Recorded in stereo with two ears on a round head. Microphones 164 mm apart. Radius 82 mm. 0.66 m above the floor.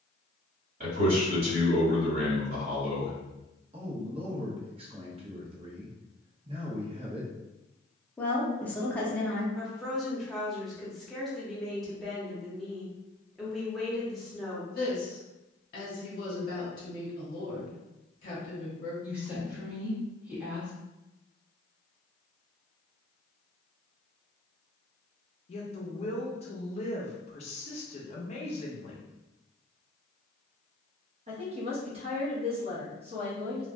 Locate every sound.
0.8 s a man speaking: 45° right (ahead or behind), 1.6 m
3.7 s a man speaking: 30° right (ahead or behind), 0.6 m
8.2 s a woman speaking: 10° left (ahead or behind), 0.7 m
9.6 s a woman speaking: centre (ahead or behind), 0.9 m
14.7 s a woman speaking: 50° left (ahead or behind), 1.2 m
19.0 s a woman speaking: 10° right (ahead or behind), 0.8 m
25.5 s a woman speaking: 35° left (ahead or behind), 0.7 m
31.3 s a woman speaking: 35° right (ahead or behind), 0.9 m